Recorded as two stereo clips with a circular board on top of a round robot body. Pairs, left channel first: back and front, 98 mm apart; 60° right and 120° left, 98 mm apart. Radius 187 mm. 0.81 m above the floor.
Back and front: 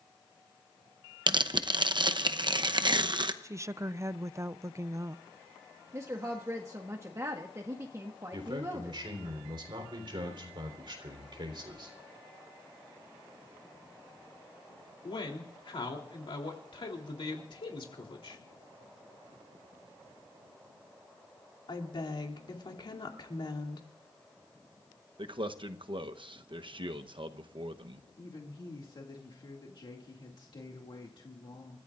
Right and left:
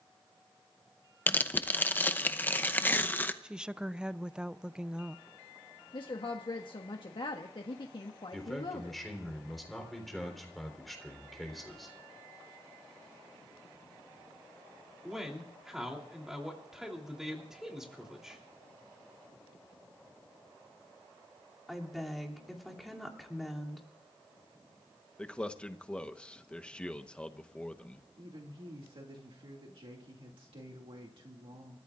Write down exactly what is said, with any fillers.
She shook her head without looking up. Mister Hobbs read so much about it that he became quite bewildered. The event of machinery must not be judged by extreme cases. When, how, and by what title did they obtain this privilege? I beg, if I cannot command. They clustered close, their shields held before them. Even he said that he feared that Jakey had stayed away too long.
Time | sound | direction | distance
1.3 | tearing paper | 5° left | 0.9 m
3.4 | a woman speaking | 40° left | 0.5 m
5.9 | a woman speaking | 50° right | 1.4 m
8.3 | a man speaking | 30° left | 4 m
15.0 | a man speaking | 155° right | 3 m
21.7 | a woman speaking | 150° right | 3 m
25.2 | a man speaking | 20° left | 1.1 m
28.2 | a woman speaking | 145° left | 2.5 m